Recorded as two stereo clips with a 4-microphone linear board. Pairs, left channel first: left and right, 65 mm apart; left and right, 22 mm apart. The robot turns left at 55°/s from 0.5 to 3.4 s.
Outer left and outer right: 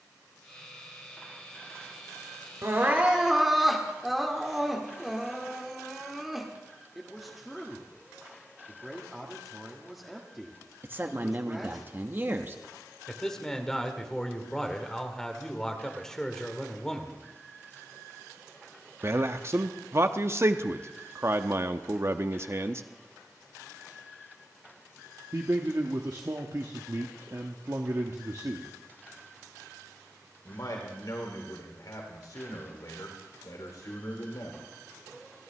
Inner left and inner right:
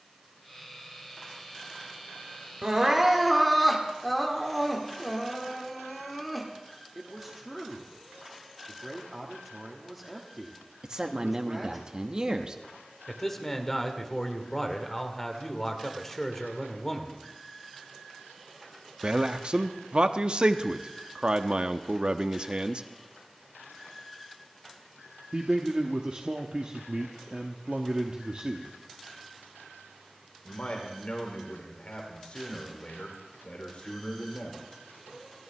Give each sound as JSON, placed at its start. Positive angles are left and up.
{"t": 2.6, "sound": "crying", "azimuth_deg": -135, "distance_m": 1.9}
{"t": 7.0, "sound": "a man speaking", "side_deg": 0, "distance_m": 1.7}
{"t": 10.8, "sound": "a man speaking", "side_deg": -30, "distance_m": 1.1}
{"t": 13.1, "sound": "a man speaking", "side_deg": 10, "distance_m": 1.8}
{"t": 19.0, "sound": "a man speaking", "side_deg": -40, "distance_m": 0.8}
{"t": 25.3, "sound": "a man speaking", "side_deg": -50, "distance_m": 1.0}
{"t": 30.4, "sound": "a man speaking", "side_deg": 70, "distance_m": 2.5}